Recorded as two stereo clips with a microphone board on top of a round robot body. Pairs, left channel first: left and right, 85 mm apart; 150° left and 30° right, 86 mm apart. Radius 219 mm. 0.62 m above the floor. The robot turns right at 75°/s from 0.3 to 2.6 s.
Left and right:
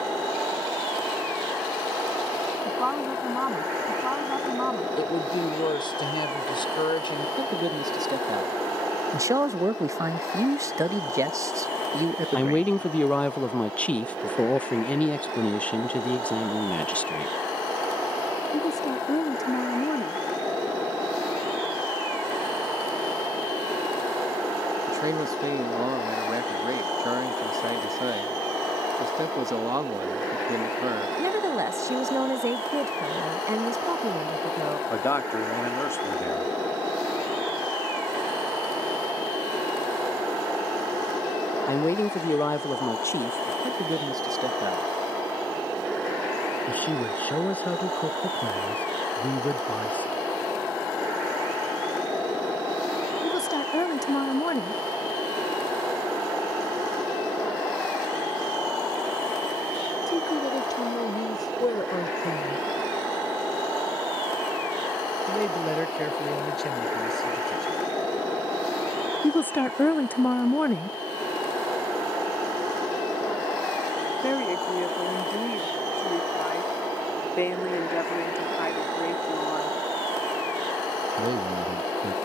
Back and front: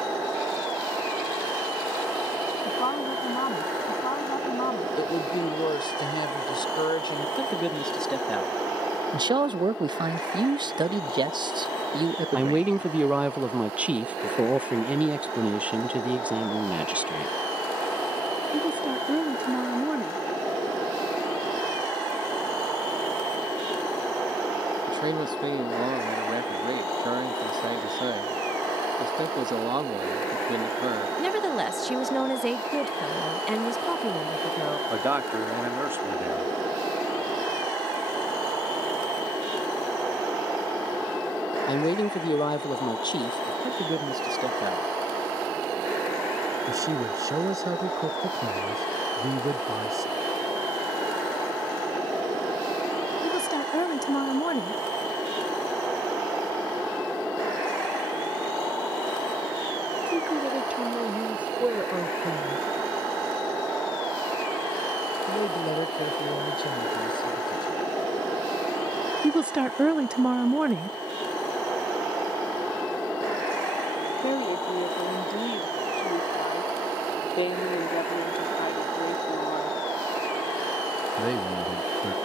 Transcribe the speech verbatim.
If I was at the mama, if I was at the mama, it would be worse to have her discouraging. Put the good news to step out. In Shaw's work, we find few studied jests. I'm waiting for the arrival of my chief before offering any explanation to the examining magistrate. We will start early tomorrow morning. The train was speeding along at a rapid rate, jarring from side to side. The step was a long one between the car. Nevertheless, she was known as a good fellow and was popular with the girl. A doctor and a nurse were there. I'm waiting for the arrival of my chief, but have the goodness to step out. If she would show us how to cook the plans, we would buy some. We will start early tomorrow morning. Take a little tunnel and square our plans. He laid the letter carefully on the chimney piece of the kitchen. We will start early tomorrow morning. Very agreeable indeed, she replied, vainly endeavoring to hide a great yawn. They wanted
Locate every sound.
2.6 s a woman speaking: 170° right
5.0 s a woman speaking: 120° left
7.4 s a man speaking: 130° right
9.1 s a man speaking: 40° right
12.3 s a woman speaking: 30° left
18.5 s a woman speaking: 45° left
24.9 s a man speaking: 45° right
31.2 s a woman speaking: 120° right
34.9 s a man speaking: 30° left
41.7 s a woman speaking: 145° left
43.6 s a man speaking: 55° right
46.7 s a man speaking: 20° left
53.2 s a woman speaking: 125° left
60.1 s a woman speaking: 45° left
65.3 s a man speaking: 175° left
69.2 s a woman speaking: 40° left
74.2 s a woman speaking: 155° left
81.2 s a man speaking: 120° right